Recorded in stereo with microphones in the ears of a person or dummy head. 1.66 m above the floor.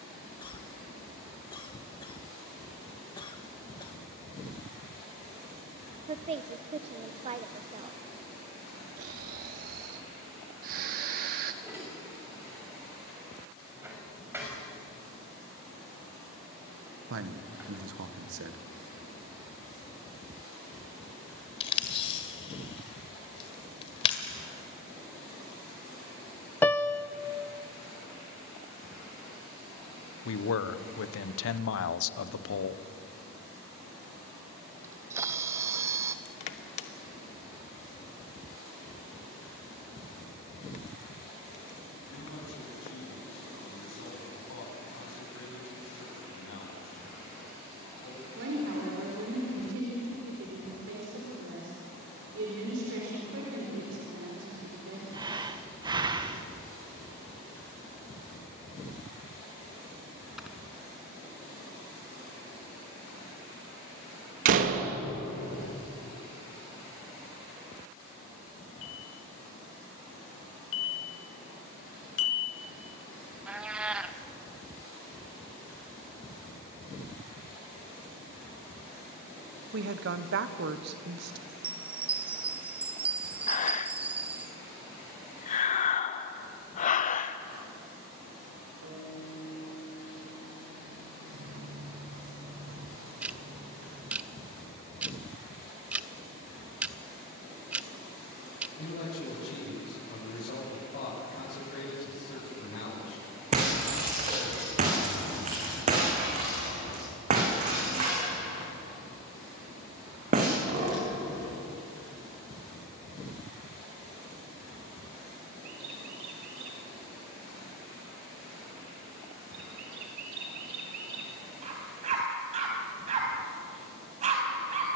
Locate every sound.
0.4 s a cough: 25° left (ahead or behind), 1.5 m
6.1 s a woman speaking: 35° right (ahead or behind), 0.8 m
9.0 s snoring: 50° right (ahead or behind), 1.5 m
11.6 s dishes clattering: 15° right (ahead or behind), 6 m
17.1 s a man speaking: 85° right, 1.5 m
21.6 s tape being pulled: 30° left (ahead or behind), 1.8 m
26.6 s a piano: 15° left (ahead or behind), 0.8 m
30.2 s a man speaking: 90° left, 1.1 m
34.8 s a camera shutter: 15° right (ahead or behind), 1.0 m
36.2 s crushing: 40° left (ahead or behind), 1.4 m
42.1 s a man speaking: 85° left, 9.5 m
48.4 s a woman speaking: 85° right, 5 m
55.1 s breathing: 25° right (ahead or behind), 1.4 m
60.4 s snoring: centre (ahead or behind), 2.5 m
64.5 s a door slam: 50° right (ahead or behind), 1.5 m
68.8 s a bell: 85° left, 2.5 m
73.5 s a cat meowing: 5° right (ahead or behind), 0.9 m
79.7 s a woman speaking: 70° right (ahead or behind), 1.3 m
81.5 s a chime: 10° right (ahead or behind), 0.9 m
83.5 s breathing: 40° left (ahead or behind), 0.9 m
88.8 s a guitar: 70° right (ahead or behind), 6 m
91.3 s footsteps: 60° right (ahead or behind), 3.5 m; by 94.2 s 50° right (ahead or behind), 5 m
93.2 s ticking: 10° right (ahead or behind), 0.5 m
98.8 s a man speaking: 55° left (ahead or behind), 8 m
103.5 s breaking glass: 50° right (ahead or behind), 8.5 m
115.7 s a bird: 65° right (ahead or behind), 2.5 m
121.6 s a dog barking: 45° right (ahead or behind), 5.5 m